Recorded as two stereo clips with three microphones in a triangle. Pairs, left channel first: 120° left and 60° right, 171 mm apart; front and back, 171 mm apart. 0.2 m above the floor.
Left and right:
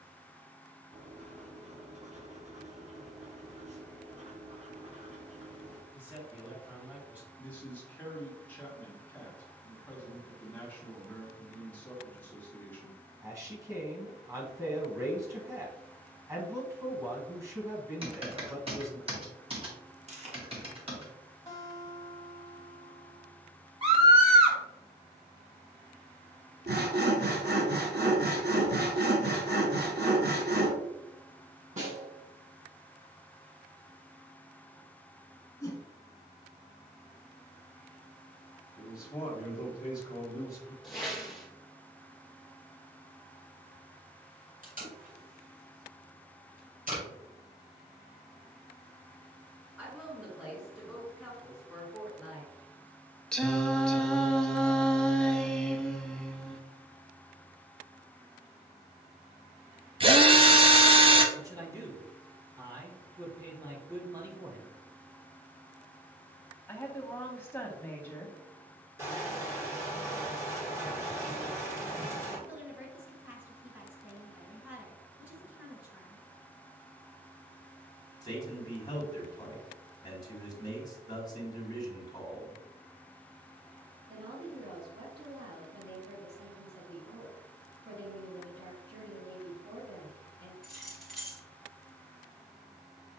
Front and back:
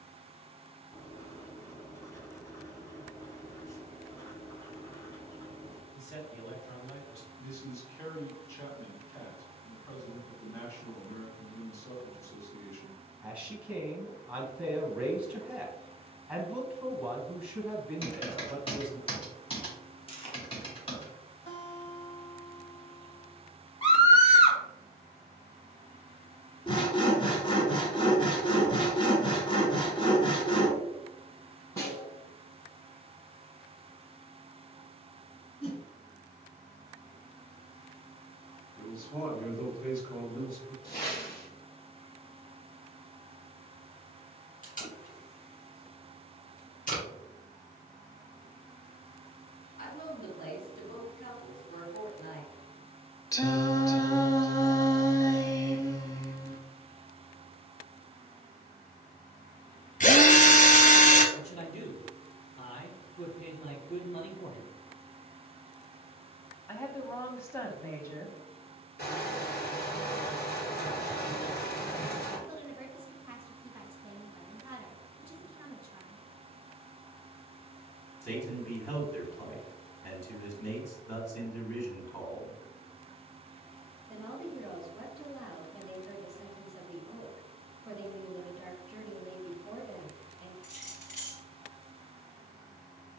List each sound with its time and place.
0.9 s writing: 70° right, 0.9 m
5.9 s a man speaking: 15° left, 2 m
7.4 s a man speaking: 55° left, 1.5 m
13.2 s a man speaking: 110° right, 1.4 m
18.0 s typing on a keyboard: 35° right, 1.7 m
20.1 s chewing: 35° right, 1.4 m
21.5 s a guitar: 55° left, 1.9 m
23.8 s a scream: 35° right, 1.8 m
26.7 s sawing: 60° right, 1.0 m
31.8 s a snare drum: 65° right, 1.7 m
35.6 s a whoosh: 50° left, 0.9 m
38.8 s a man speaking: 70° left, 1.5 m
40.8 s a whoosh: 30° left, 2 m
44.6 s tape being pulled: 30° right, 2 m
49.8 s a woman speaking: 25° left, 2.5 m
53.3 s singing: 40° left, 0.6 m
60.0 s a drill: 10° right, 0.6 m
61.4 s a man speaking: straight ahead, 1.4 m
66.7 s a woman speaking: 55° left, 1.0 m
69.0 s crushing: 15° left, 2 m
72.5 s a woman speaking: 120° right, 1.6 m
78.2 s a man speaking: 65° left, 1.8 m
84.1 s a woman speaking: 95° right, 2.0 m
90.6 s keys jangling: 30° left, 1.9 m